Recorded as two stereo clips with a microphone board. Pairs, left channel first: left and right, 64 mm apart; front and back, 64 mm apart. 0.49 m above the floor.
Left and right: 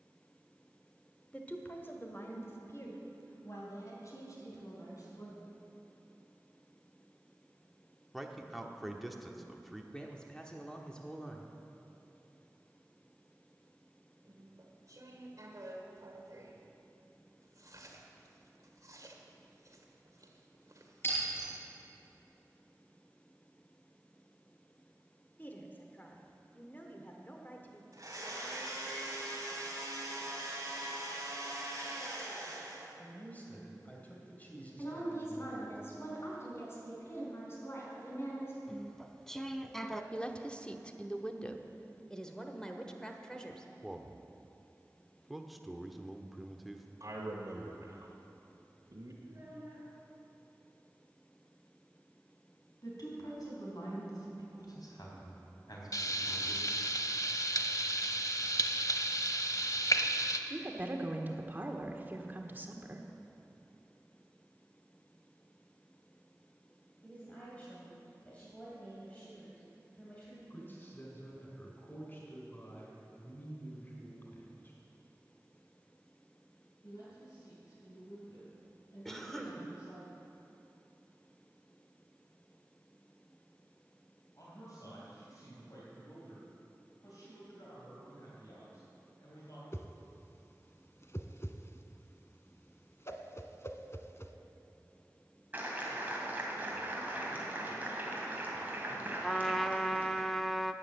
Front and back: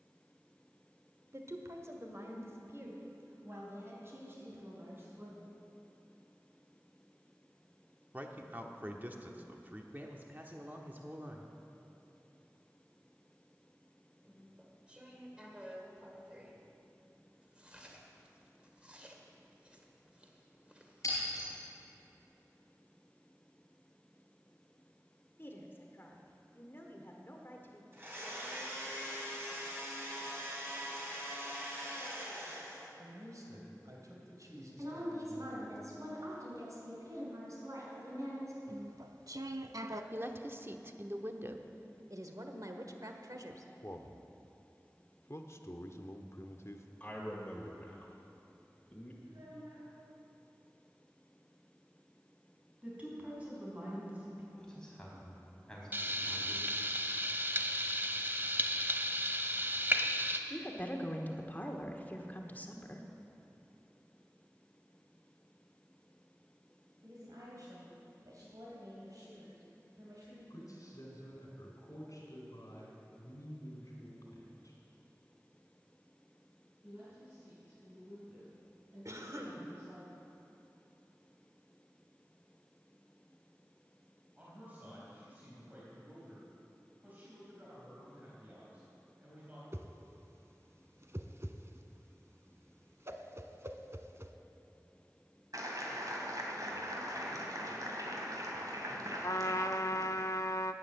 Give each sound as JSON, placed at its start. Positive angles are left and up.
{"t": 1.3, "sound": "a woman speaking", "azimuth_deg": 155, "distance_m": 1.4}
{"t": 8.1, "sound": "a man speaking", "azimuth_deg": 180, "distance_m": 1.1}
{"t": 9.9, "sound": "a man speaking", "azimuth_deg": 155, "distance_m": 1.1}
{"t": 14.2, "sound": "chewing", "azimuth_deg": -110, "distance_m": 1.7}
{"t": 21.0, "sound": "breaking glass", "azimuth_deg": 35, "distance_m": 5.0}
{"t": 25.4, "sound": "a woman speaking", "azimuth_deg": 40, "distance_m": 1.6}
{"t": 27.9, "sound": "a blender", "azimuth_deg": -125, "distance_m": 3.5}
{"t": 33.0, "sound": "a man speaking", "azimuth_deg": 155, "distance_m": 3.0}
{"t": 34.8, "sound": "a woman speaking", "azimuth_deg": 145, "distance_m": 4.0}
{"t": 38.7, "sound": "chewing", "azimuth_deg": 175, "distance_m": 0.7}
{"t": 40.1, "sound": "a woman speaking", "azimuth_deg": 155, "distance_m": 0.9}
{"t": 42.1, "sound": "a woman speaking", "azimuth_deg": 170, "distance_m": 1.3}
{"t": 43.8, "sound": "a man speaking", "azimuth_deg": 0, "distance_m": 0.9}
{"t": 47.0, "sound": "a man speaking", "azimuth_deg": -70, "distance_m": 1.4}
{"t": 49.2, "sound": "a child speaking", "azimuth_deg": -145, "distance_m": 5.5}
{"t": 52.8, "sound": "a woman speaking", "azimuth_deg": 110, "distance_m": 4.5}
{"t": 54.5, "sound": "a man speaking", "azimuth_deg": 80, "distance_m": 3.5}
{"t": 55.9, "sound": "frying", "azimuth_deg": 125, "distance_m": 0.9}
{"t": 60.5, "sound": "a woman speaking", "azimuth_deg": -45, "distance_m": 1.2}
{"t": 67.0, "sound": "a woman speaking", "azimuth_deg": 160, "distance_m": 3.0}
{"t": 70.5, "sound": "a man speaking", "azimuth_deg": 30, "distance_m": 3.5}
{"t": 76.8, "sound": "a woman speaking", "azimuth_deg": 115, "distance_m": 5.0}
{"t": 79.0, "sound": "a cough", "azimuth_deg": 175, "distance_m": 1.9}
{"t": 84.4, "sound": "a man speaking", "azimuth_deg": 115, "distance_m": 3.5}
{"t": 89.7, "sound": "a whoosh", "azimuth_deg": 135, "distance_m": 0.8}
{"t": 95.5, "sound": "a clap", "azimuth_deg": -155, "distance_m": 2.5}
{"t": 99.2, "sound": "a trumpet", "azimuth_deg": 10, "distance_m": 0.5}